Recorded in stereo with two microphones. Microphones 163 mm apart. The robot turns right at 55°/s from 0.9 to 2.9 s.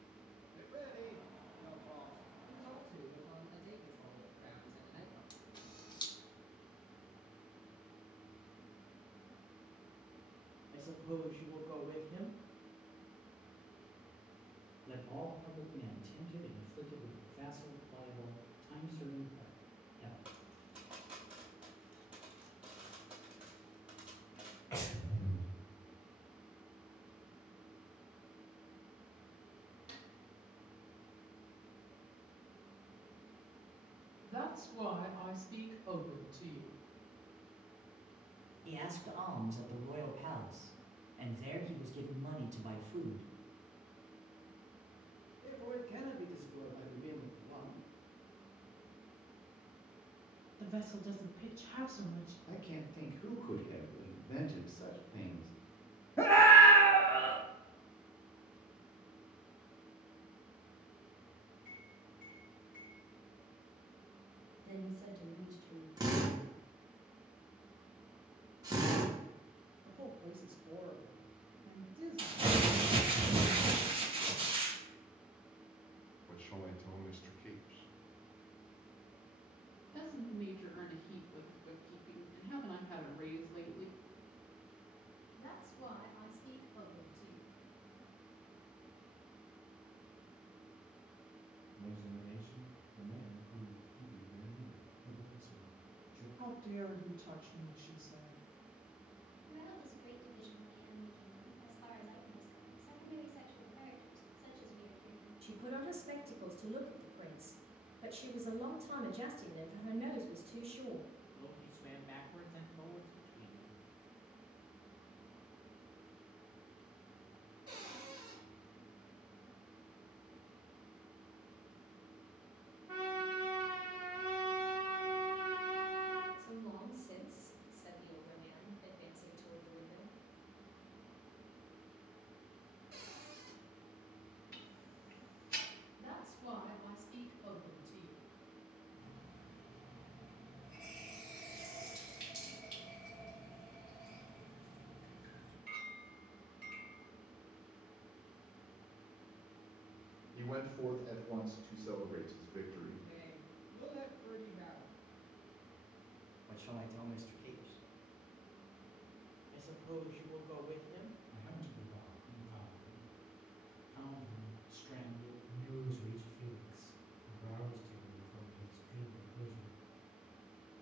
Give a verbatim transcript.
Get ready. No pause. You told to on the day before the grounds at night. I suppose you will go with him? Let all public men tainted and afflicted with a facile, pliable, time-serving pride. Hell. That's why I speak openly to you. He asked alms at the royal palace, and there he was given money to buy food. Therefore it cannot be destroyed by the whim of the one. The vessel doesn't pitch half so much. I can't think who could have invented such things. Then he said to the beech tree, The whole place is horrible and dismal. What shall I tell Mister Capes? Doesn't the Major earn a heap with his bookkeeping, and haven't I had a raise lately? That's why I speak openly to you. Moisture Nation, the man proved to be very near the boatswain. Jerk. How dare you touch me, she said. You have this great division of the animal kingdom, as far as I can discover, secondary sexual characters, such as we are hearing. She put on her spectacles to look at the prince, but she was a long time adjusting them, for her nose was too short. Loki swam backwards and forwards between them. So long since, said the older man, advancing toward the window. That's why I speak openly to you. He went forth at once to celebrate his victory. Nay, we'll let Ferdy have it. What shall I tell Mister Capes? I suppose you will go with him? I happened to go down and found him. Found him stranded. The news reached Felix, who roused him from his feeble bosom.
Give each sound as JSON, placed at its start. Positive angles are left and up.
{"t": 0.5, "sound": "a man speaking", "side_deg": -25, "distance_m": 0.7}
{"t": 2.4, "sound": "a man speaking", "side_deg": 5, "distance_m": 1.9}
{"t": 5.3, "sound": "a camera shutter", "side_deg": 30, "distance_m": 0.5}
{"t": 10.7, "sound": "a woman speaking", "side_deg": -25, "distance_m": 0.7}
{"t": 14.9, "sound": "a man speaking", "side_deg": 10, "distance_m": 1.8}
{"t": 20.2, "sound": "a dropped coin", "side_deg": -5, "distance_m": 1.1}
{"t": 24.7, "sound": "breathing", "side_deg": 20, "distance_m": 0.7}
{"t": 29.9, "sound": "a snare drum", "side_deg": -40, "distance_m": 1.5}
{"t": 34.2, "sound": "a woman speaking", "side_deg": -25, "distance_m": 1.1}
{"t": 38.6, "sound": "a man speaking", "side_deg": -45, "distance_m": 0.8}
{"t": 45.4, "sound": "a man speaking", "side_deg": -40, "distance_m": 0.9}
{"t": 50.6, "sound": "a woman speaking", "side_deg": -15, "distance_m": 0.9}
{"t": 52.5, "sound": "a man speaking", "side_deg": 25, "distance_m": 0.9}
{"t": 56.2, "sound": "a scream", "side_deg": 15, "distance_m": 0.7}
{"t": 61.6, "sound": "a microwave", "side_deg": 5, "distance_m": 1.4}
{"t": 64.6, "sound": "a woman speaking", "side_deg": -25, "distance_m": 1.4}
{"t": 66.0, "sound": "a drill", "side_deg": -25, "distance_m": 0.7}
{"t": 69.8, "sound": "a woman speaking", "side_deg": -35, "distance_m": 0.7}
{"t": 72.2, "sound": "crumpling", "side_deg": -35, "distance_m": 0.8}
{"t": 76.3, "sound": "a man speaking", "side_deg": 10, "distance_m": 0.6}
{"t": 79.9, "sound": "a woman speaking", "side_deg": 10, "distance_m": 0.8}
{"t": 85.3, "sound": "a woman speaking", "side_deg": 15, "distance_m": 1.1}
{"t": 91.8, "sound": "a man speaking", "side_deg": -15, "distance_m": 1.9}
{"t": 96.4, "sound": "a woman speaking", "side_deg": -30, "distance_m": 1.1}
{"t": 99.5, "sound": "a woman speaking", "side_deg": 30, "distance_m": 1.6}
{"t": 105.4, "sound": "a man speaking", "side_deg": -40, "distance_m": 0.8}
{"t": 111.3, "sound": "a man speaking", "side_deg": 15, "distance_m": 1.0}
{"t": 117.7, "sound": "a cupboard door", "side_deg": -30, "distance_m": 1.9}
{"t": 122.9, "sound": "a trumpet", "side_deg": -10, "distance_m": 1.5}
{"t": 126.4, "sound": "a woman speaking", "side_deg": 15, "distance_m": 1.0}
{"t": 132.9, "sound": "a cupboard door", "side_deg": -80, "distance_m": 0.8}
{"t": 134.5, "sound": "ticking", "side_deg": 10, "distance_m": 1.5}
{"t": 136.0, "sound": "a woman speaking", "side_deg": -40, "distance_m": 1.8}
{"t": 139.0, "sound": "a running tap", "side_deg": -5, "distance_m": 1.6}
{"t": 145.7, "sound": "a clink", "side_deg": -65, "distance_m": 1.0}
{"t": 150.3, "sound": "a man speaking", "side_deg": -25, "distance_m": 1.5}
{"t": 153.0, "sound": "a woman speaking", "side_deg": 10, "distance_m": 1.3}
{"t": 156.5, "sound": "a man speaking", "side_deg": -15, "distance_m": 0.8}
{"t": 159.5, "sound": "a woman speaking", "side_deg": -45, "distance_m": 0.9}
{"t": 161.3, "sound": "a man speaking", "side_deg": 5, "distance_m": 1.5}
{"t": 165.5, "sound": "a man speaking", "side_deg": 0, "distance_m": 1.9}